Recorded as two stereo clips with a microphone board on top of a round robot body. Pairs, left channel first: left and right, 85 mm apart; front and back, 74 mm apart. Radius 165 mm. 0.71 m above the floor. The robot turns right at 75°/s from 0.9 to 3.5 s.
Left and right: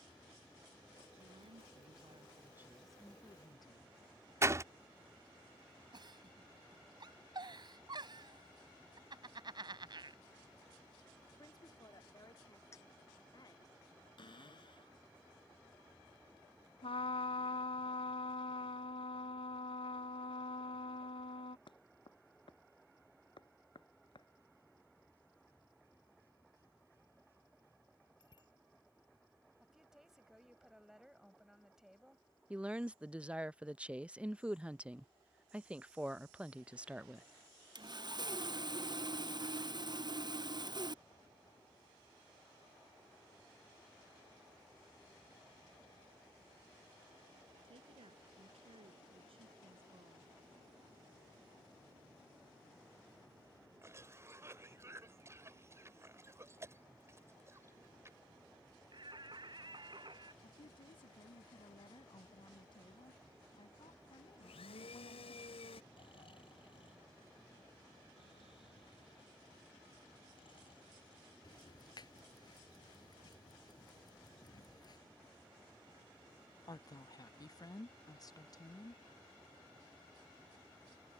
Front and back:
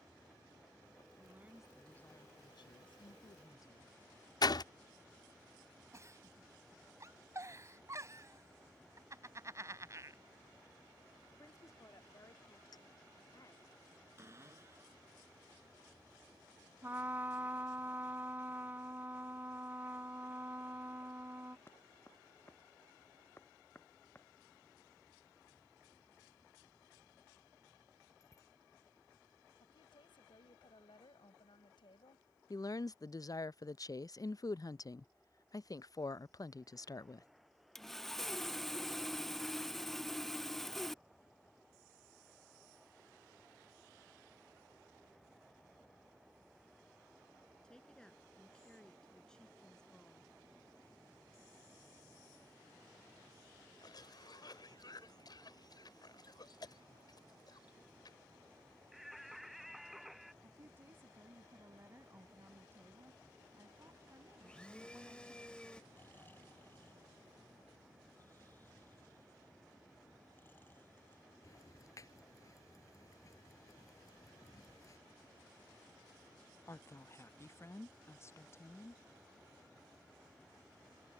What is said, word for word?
He learns the desire for the chase in food hunting. I think four are plenty to start with. Take it up and carry it to the chieftain's hall. A few days ago you put a letter open on the table. I thought for me. Art thou happy, friend? asked D'Artagnan.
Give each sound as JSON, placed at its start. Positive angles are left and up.
{"t": 1.2, "sound": "a woman speaking", "azimuth_deg": -125}
{"t": 4.4, "sound": "a door slam", "azimuth_deg": -30}
{"t": 5.9, "sound": "a giggle", "azimuth_deg": -130}
{"t": 11.4, "sound": "a man speaking", "azimuth_deg": 45}
{"t": 12.7, "sound": "a clink", "azimuth_deg": 35}
{"t": 14.2, "sound": "a cupboard door", "azimuth_deg": 125}
{"t": 16.8, "sound": "a trumpet", "azimuth_deg": 110}
{"t": 21.7, "sound": "knocking", "azimuth_deg": 65}
{"t": 28.2, "sound": "a bicycle bell", "azimuth_deg": 55}
{"t": 29.6, "sound": "a woman speaking", "azimuth_deg": -5}
{"t": 32.5, "sound": "a woman speaking", "azimuth_deg": -15}
{"t": 37.8, "sound": "sawing", "azimuth_deg": -85}
{"t": 47.6, "sound": "a woman speaking", "azimuth_deg": -80}
{"t": 53.8, "sound": "a cough", "azimuth_deg": -30}
{"t": 58.9, "sound": "singing", "azimuth_deg": -90}
{"t": 60.4, "sound": "a woman speaking", "azimuth_deg": 120}
{"t": 64.4, "sound": "a blender", "azimuth_deg": 80}
{"t": 65.9, "sound": "snoring", "azimuth_deg": 65}
{"t": 71.4, "sound": "ticking", "azimuth_deg": 50}
{"t": 76.7, "sound": "a woman speaking", "azimuth_deg": 50}